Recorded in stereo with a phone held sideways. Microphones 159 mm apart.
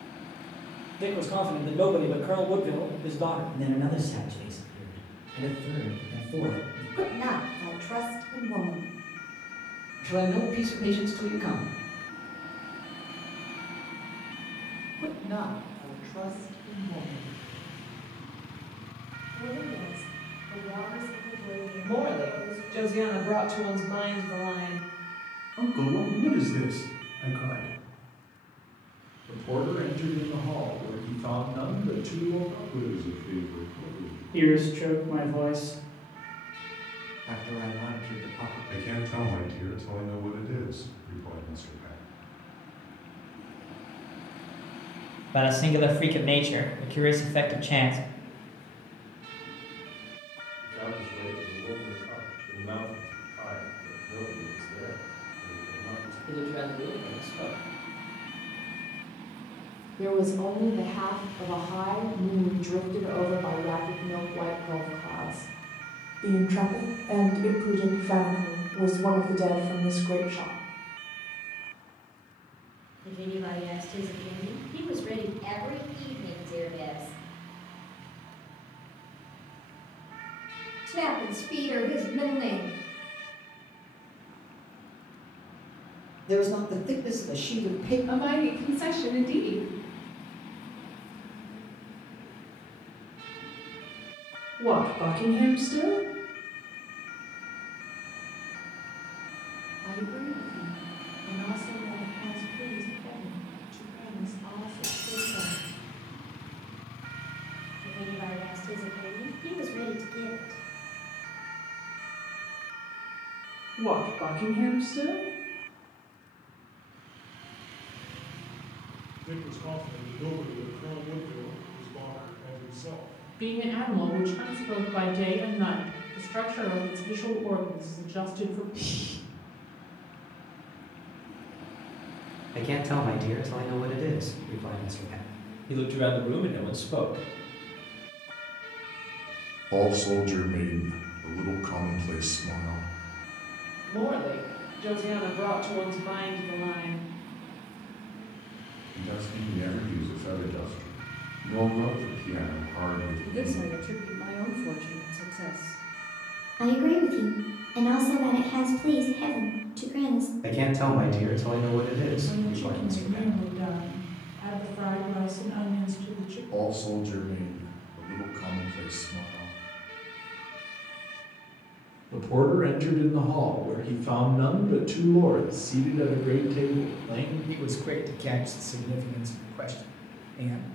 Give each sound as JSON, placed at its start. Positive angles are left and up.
{"t": 1.0, "sound": "a man speaking", "side_deg": -20, "distance_m": 1.9}
{"t": 3.5, "sound": "a man speaking", "side_deg": -75, "distance_m": 1.3}
{"t": 7.0, "sound": "a woman speaking", "side_deg": -15, "distance_m": 1.2}
{"t": 10.0, "sound": "a man speaking", "side_deg": -25, "distance_m": 1.9}
{"t": 15.0, "sound": "a woman speaking", "side_deg": 10, "distance_m": 1.0}
{"t": 19.4, "sound": "a woman speaking", "side_deg": -30, "distance_m": 1.5}
{"t": 21.8, "sound": "a woman speaking", "side_deg": -20, "distance_m": 1.5}
{"t": 25.6, "sound": "a man speaking", "side_deg": 0, "distance_m": 0.7}
{"t": 29.3, "sound": "a man speaking", "side_deg": -25, "distance_m": 0.8}
{"t": 32.5, "sound": "a man speaking", "side_deg": -60, "distance_m": 0.9}
{"t": 34.3, "sound": "a man speaking", "side_deg": -20, "distance_m": 1.5}
{"t": 37.3, "sound": "a man speaking", "side_deg": -30, "distance_m": 1.4}
{"t": 38.7, "sound": "a man speaking", "side_deg": -30, "distance_m": 1.5}
{"t": 45.3, "sound": "a man speaking", "side_deg": 50, "distance_m": 0.5}
{"t": 50.6, "sound": "a man speaking", "side_deg": -45, "distance_m": 1.0}
{"t": 56.3, "sound": "a man speaking", "side_deg": -45, "distance_m": 1.6}
{"t": 60.0, "sound": "a woman speaking", "side_deg": 0, "distance_m": 0.5}
{"t": 66.2, "sound": "a woman speaking", "side_deg": 0, "distance_m": 1.0}
{"t": 73.0, "sound": "a woman speaking", "side_deg": -5, "distance_m": 0.8}
{"t": 75.4, "sound": "a woman speaking", "side_deg": -65, "distance_m": 1.3}
{"t": 80.9, "sound": "a woman speaking", "side_deg": -20, "distance_m": 1.2}
{"t": 86.3, "sound": "a man speaking", "side_deg": -45, "distance_m": 0.8}
{"t": 88.1, "sound": "a woman speaking", "side_deg": -10, "distance_m": 1.3}
{"t": 94.6, "sound": "a woman speaking", "side_deg": -30, "distance_m": 1.0}
{"t": 99.8, "sound": "a woman speaking", "side_deg": 5, "distance_m": 0.6}
{"t": 104.8, "sound": "dishes clattering", "side_deg": -20, "distance_m": 0.8}
{"t": 107.8, "sound": "a woman speaking", "side_deg": 20, "distance_m": 1.1}
{"t": 113.8, "sound": "a woman speaking", "side_deg": -10, "distance_m": 1.9}
{"t": 119.2, "sound": "a man speaking", "side_deg": -20, "distance_m": 1.0}
{"t": 123.4, "sound": "a woman speaking", "side_deg": -15, "distance_m": 1.2}
{"t": 128.7, "sound": "breathing", "side_deg": -5, "distance_m": 1.8}
{"t": 132.6, "sound": "a man speaking", "side_deg": -5, "distance_m": 0.7}
{"t": 135.7, "sound": "a man speaking", "side_deg": 30, "distance_m": 0.7}
{"t": 139.7, "sound": "a man speaking", "side_deg": -55, "distance_m": 0.5}
{"t": 143.9, "sound": "a woman speaking", "side_deg": -10, "distance_m": 1.0}
{"t": 148.9, "sound": "a man speaking", "side_deg": -55, "distance_m": 0.9}
{"t": 153.2, "sound": "a woman speaking", "side_deg": -30, "distance_m": 0.5}
{"t": 156.6, "sound": "a woman speaking", "side_deg": -40, "distance_m": 1.0}
{"t": 160.4, "sound": "a man speaking", "side_deg": -20, "distance_m": 1.1}
{"t": 162.2, "sound": "a woman speaking", "side_deg": -50, "distance_m": 1.1}
{"t": 166.5, "sound": "a man speaking", "side_deg": 35, "distance_m": 0.7}
{"t": 172.1, "sound": "a man speaking", "side_deg": -65, "distance_m": 1.1}
{"t": 177.5, "sound": "a man speaking", "side_deg": -20, "distance_m": 0.5}